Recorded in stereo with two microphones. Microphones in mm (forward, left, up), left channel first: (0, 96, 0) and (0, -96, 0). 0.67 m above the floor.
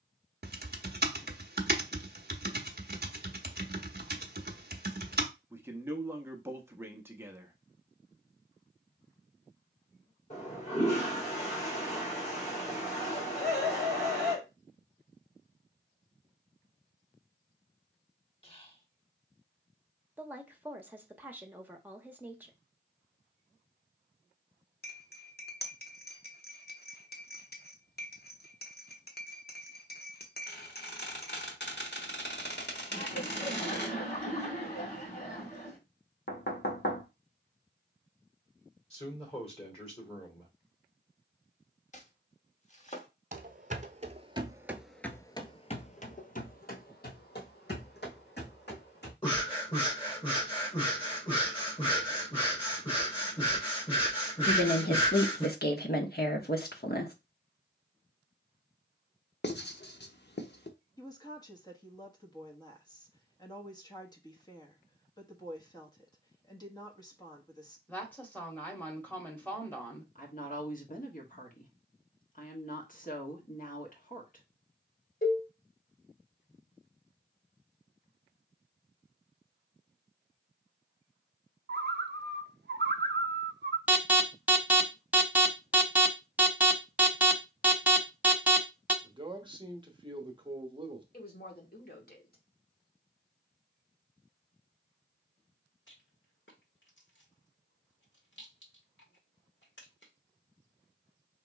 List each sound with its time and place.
0.4 s typing on a keyboard: 55° right (ahead or behind), 0.7 m
5.5 s a man speaking: 10° right (ahead or behind), 0.7 m
10.3 s a toilet flushing: 40° left (ahead or behind), 2.5 m
13.3 s a scream: 55° left (ahead or behind), 3 m
18.4 s whispering: 30° left (ahead or behind), 1.3 m
20.2 s a woman speaking: 10° right (ahead or behind), 0.9 m
24.8 s cutlery clinking: 55° left (ahead or behind), 0.8 m
30.5 s a squeak: 65° left (ahead or behind), 1.5 m
32.9 s laughter: 35° left (ahead or behind), 1.7 m
36.3 s knocking: 65° left (ahead or behind), 1.5 m
38.9 s a man speaking: 30° left (ahead or behind), 2.5 m
41.9 s chopping: 40° left (ahead or behind), 0.9 m
43.3 s running footsteps: 50° right (ahead or behind), 1.1 m; by 49.1 s 60° left (ahead or behind), 2.5 m
49.2 s breathing: 30° left (ahead or behind), 2.5 m
54.5 s a woman speaking: 55° left (ahead or behind), 0.9 m
59.4 s writing: 65° left (ahead or behind), 0.7 m
61.0 s a woman speaking: 20° left (ahead or behind), 1.0 m
67.9 s a woman speaking: 10° left (ahead or behind), 1.4 m
70.2 s a woman speaking: 45° left (ahead or behind), 1.4 m
75.2 s a cowbell: 50° left (ahead or behind), 1.6 m
81.7 s a bird: 65° right (ahead or behind), 0.5 m
83.9 s an alarm: 10° right (ahead or behind), 0.9 m
89.0 s a man speaking: 25° right (ahead or behind), 1.0 m
91.1 s a woman speaking: 55° left (ahead or behind), 1.8 m
95.9 s a rattle: 70° left (ahead or behind), 1.8 m